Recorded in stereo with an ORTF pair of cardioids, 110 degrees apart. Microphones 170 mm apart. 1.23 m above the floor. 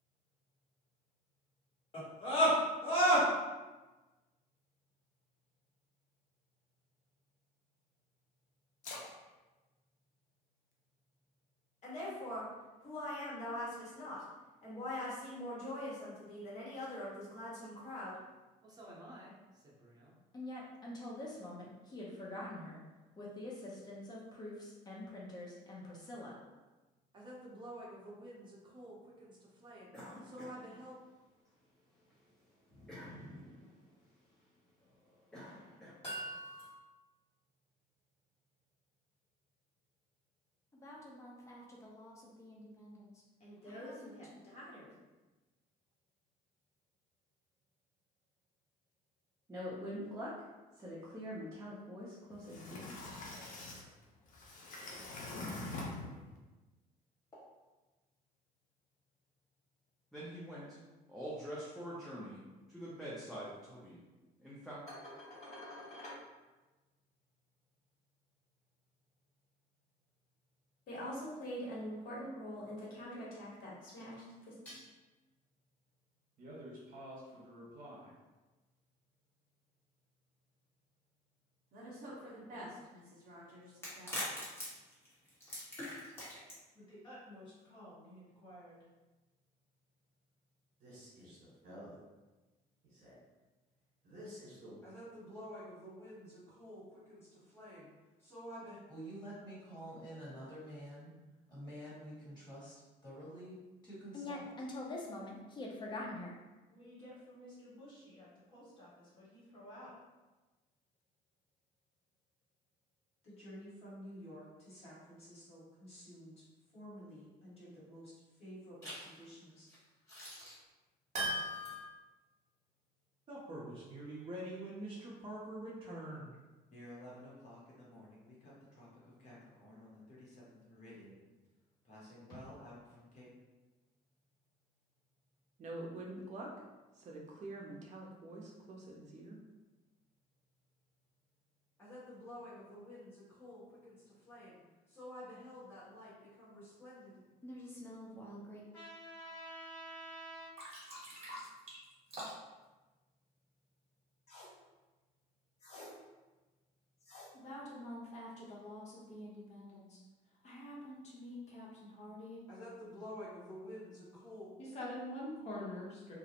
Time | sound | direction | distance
1.9 | a scream | 35° left | 1.4 m
8.8 | a splash | 55° left | 0.5 m
11.8 | a woman speaking | 45° left | 1.4 m
18.6 | a man speaking | 25° right | 0.8 m
20.3 | a woman speaking | 25° left | 0.6 m
27.1 | a woman speaking | 30° right | 0.7 m
29.9 | a cough | 5° left | 0.6 m
36.0 | a chime | 35° left | 1.5 m
40.7 | a woman speaking | 15° left | 0.6 m
43.4 | a woman speaking | 40° left | 1.1 m
49.5 | a woman speaking | 20° right | 0.6 m
52.3 | a sliding door | 55° left | 0.6 m
57.3 | a pop | 20° left | 1.0 m
60.1 | a man speaking | straight ahead | 0.5 m
64.9 | dishes clattering | 45° left | 1.2 m
70.9 | a woman speaking | 60° left | 1.2 m
74.7 | dishes clattering | 10° left | 1.2 m
76.4 | a man speaking | 60° right | 1.2 m
81.7 | a woman speaking | 65° right | 0.9 m
83.8 | a crack | 15° left | 1.1 m
86.8 | a woman speaking | 25° left | 1.8 m
90.8 | a man speaking | 60° right | 1.1 m
94.8 | a woman speaking | 15° left | 1.6 m
98.9 | a woman speaking | 25° left | 1.7 m
104.1 | a woman speaking | 30° left | 0.5 m
106.7 | a woman speaking | 30° left | 1.6 m
113.2 | a woman speaking | 40° left | 1.5 m
118.8 | a zipper | 20° left | 1.6 m
121.2 | a chime | 55° right | 1.0 m
123.3 | a man speaking | 30° right | 0.6 m
126.7 | a man speaking | 45° left | 1.1 m
132.3 | a thud | 25° left | 1.6 m
135.6 | a woman speaking | 45° right | 0.6 m
141.8 | a woman speaking | 15° left | 1.2 m
147.4 | a woman speaking | 15° left | 0.7 m
148.7 | a trumpet | 25° left | 1.8 m
150.6 | dripping | 40° right | 1.1 m
154.3 | tape being pulled | 40° left | 0.7 m
157.3 | a woman speaking | 45° left | 0.9 m
162.5 | a woman speaking | 25° left | 1.1 m
164.6 | a woman speaking | 40° left | 0.9 m